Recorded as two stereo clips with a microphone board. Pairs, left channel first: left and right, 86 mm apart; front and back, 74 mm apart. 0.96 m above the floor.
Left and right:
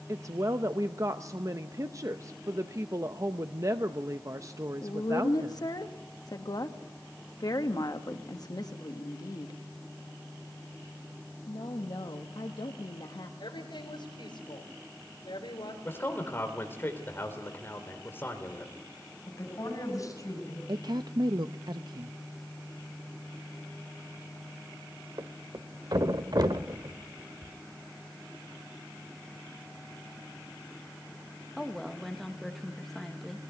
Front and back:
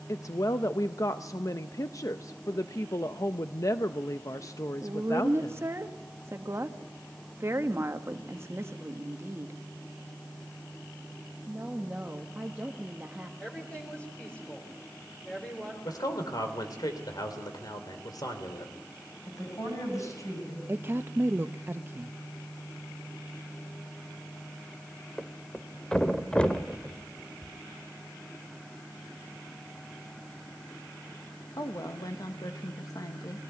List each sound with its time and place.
0.1 s a woman speaking: 40° right, 0.6 m
4.8 s a woman speaking: 130° left, 1.4 m
11.5 s a woman speaking: 110° left, 1.3 m
13.4 s a woman speaking: 70° left, 4 m
15.8 s a man speaking: 25° left, 3 m
19.3 s a woman speaking: 40° left, 7 m
20.7 s a woman speaking: 120° right, 0.6 m
25.2 s a thud: 75° right, 0.9 m
31.6 s a woman speaking: 5° left, 1.4 m